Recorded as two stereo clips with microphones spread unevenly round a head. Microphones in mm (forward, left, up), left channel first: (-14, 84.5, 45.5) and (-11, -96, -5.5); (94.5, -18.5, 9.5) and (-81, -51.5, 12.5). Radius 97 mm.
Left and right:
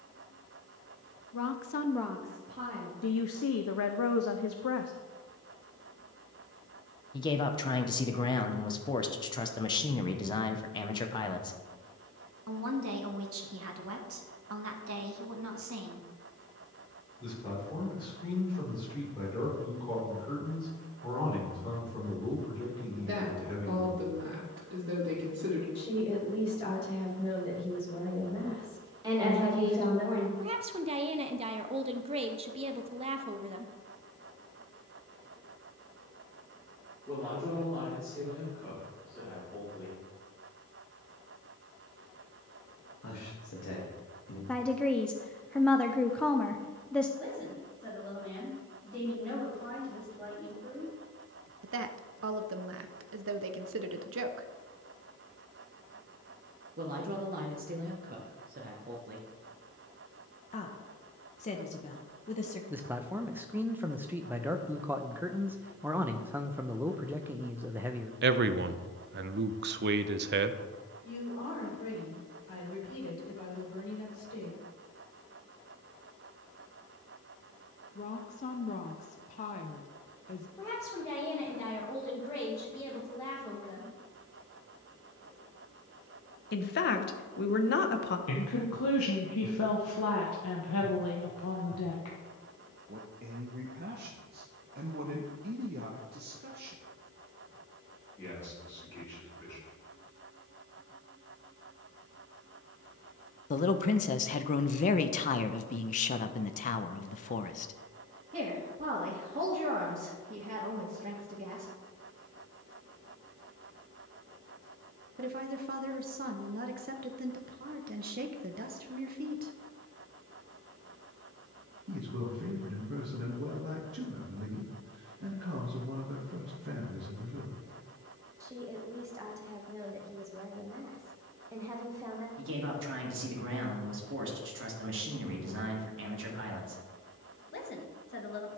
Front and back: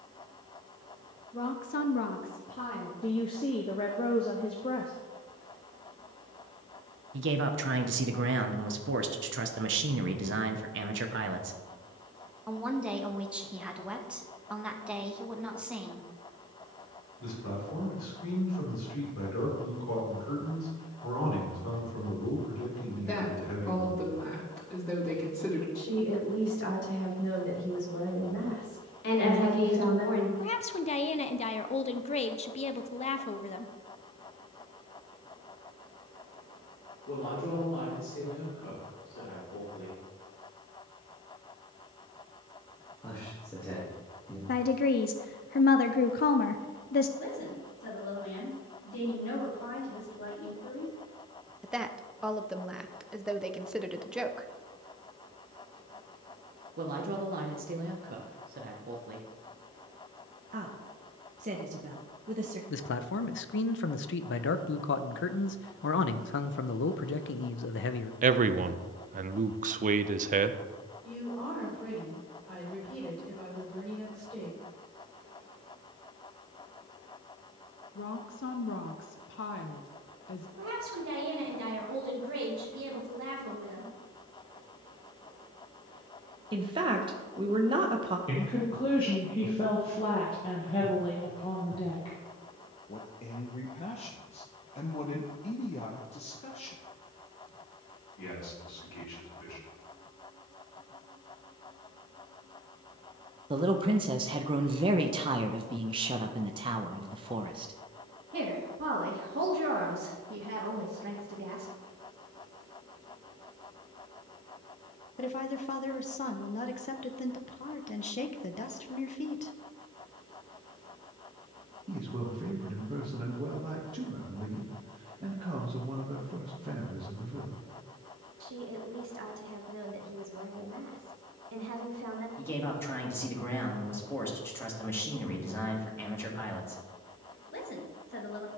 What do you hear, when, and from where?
1.3 s a woman speaking: 80° left, 0.9 m; by 2.9 s 45° right, 1.6 m
3.0 s a woman speaking: 75° left, 0.5 m
7.1 s a man speaking: 160° left, 0.9 m
12.5 s a woman speaking: 85° right, 1.4 m
17.2 s a man speaking: 25° left, 4 m
23.0 s a woman speaking: 75° right, 3 m
25.8 s a woman speaking: 25° left, 4.5 m
29.0 s a woman speaking: 15° right, 2.5 m
30.4 s a woman speaking: 40° right, 0.6 m
37.1 s a woman speaking: 5° left, 3.5 m
43.0 s a man speaking: 85° left, 1.9 m
44.5 s a woman speaking: 5° right, 0.5 m
47.2 s a woman speaking: 10° left, 2.5 m
51.6 s a woman speaking: 85° right, 0.6 m
56.8 s a woman speaking: 130° right, 1.0 m
60.5 s a woman speaking: 135° left, 0.9 m
62.7 s a man speaking: 5° right, 0.6 m
68.2 s a man speaking: 125° right, 0.5 m
71.0 s a woman speaking: 95° left, 4 m
78.0 s a woman speaking: 35° left, 0.6 m
80.6 s a woman speaking: 165° left, 1.8 m
86.5 s a woman speaking: 125° left, 0.9 m
88.3 s a woman speaking: 80° left, 1.0 m
92.9 s a man speaking: 45° right, 0.8 m
98.2 s a man speaking: 10° left, 3.5 m
103.5 s a man speaking: 125° left, 0.6 m
108.3 s a woman speaking: 145° right, 2.0 m
115.2 s a woman speaking: 40° right, 0.8 m
121.9 s a man speaking: 105° right, 1.6 m
128.4 s a woman speaking: 160° right, 1.6 m
132.4 s a man speaking: 65° right, 1.9 m
137.5 s a woman speaking: 55° left, 1.4 m